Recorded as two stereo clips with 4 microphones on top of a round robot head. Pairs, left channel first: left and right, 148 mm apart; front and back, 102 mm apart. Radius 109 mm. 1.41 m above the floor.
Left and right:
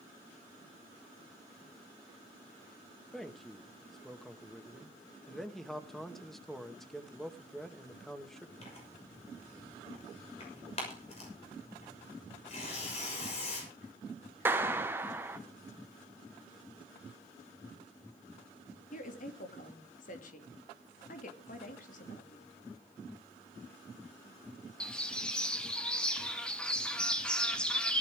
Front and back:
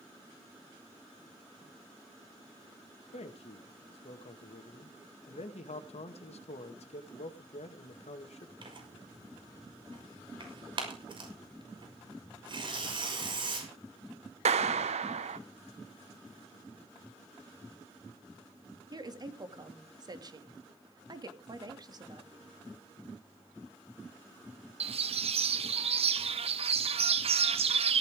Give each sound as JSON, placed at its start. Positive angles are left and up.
{"t": 3.1, "sound": "a man speaking", "azimuth_deg": 5, "distance_m": 2.0}
{"t": 8.6, "sound": "tearing paper", "azimuth_deg": 145, "distance_m": 6.0}
{"t": 14.4, "sound": "a clap", "azimuth_deg": -170, "distance_m": 1.0}
{"t": 18.9, "sound": "a woman speaking", "azimuth_deg": 135, "distance_m": 2.5}
{"t": 24.8, "sound": "a bird", "azimuth_deg": 175, "distance_m": 1.5}